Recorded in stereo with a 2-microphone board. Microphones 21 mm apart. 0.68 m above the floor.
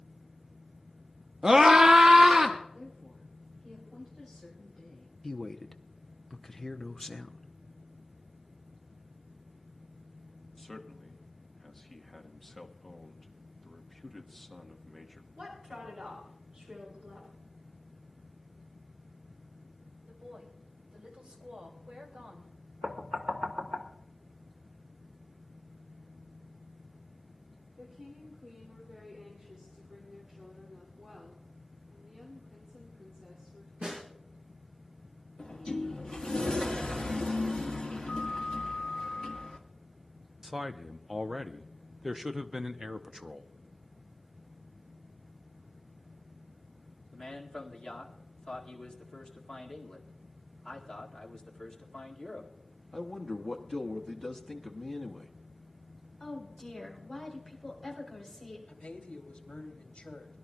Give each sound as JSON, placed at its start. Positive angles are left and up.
{"t": 1.4, "sound": "a scream", "side_deg": -25, "distance_m": 0.8}
{"t": 2.7, "sound": "a woman speaking", "side_deg": -15, "distance_m": 4.5}
{"t": 5.2, "sound": "a man speaking", "side_deg": 15, "distance_m": 0.7}
{"t": 10.6, "sound": "a man speaking", "side_deg": 10, "distance_m": 1.0}
{"t": 15.4, "sound": "a woman speaking", "side_deg": -60, "distance_m": 5.5}
{"t": 20.1, "sound": "a woman speaking", "side_deg": -70, "distance_m": 3.0}
{"t": 22.8, "sound": "knocking", "side_deg": -75, "distance_m": 1.4}
{"t": 27.8, "sound": "a woman speaking", "side_deg": -35, "distance_m": 2.5}
{"t": 33.8, "sound": "a snare drum", "side_deg": -65, "distance_m": 6.0}
{"t": 35.4, "sound": "a sliding door", "side_deg": 55, "distance_m": 1.5}
{"t": 40.4, "sound": "a man speaking", "side_deg": -25, "distance_m": 0.6}
{"t": 47.1, "sound": "a man speaking", "side_deg": 40, "distance_m": 1.8}
{"t": 52.9, "sound": "a man speaking", "side_deg": 25, "distance_m": 1.1}
{"t": 56.2, "sound": "a woman speaking", "side_deg": 20, "distance_m": 4.5}
{"t": 58.7, "sound": "a woman speaking", "side_deg": 75, "distance_m": 2.5}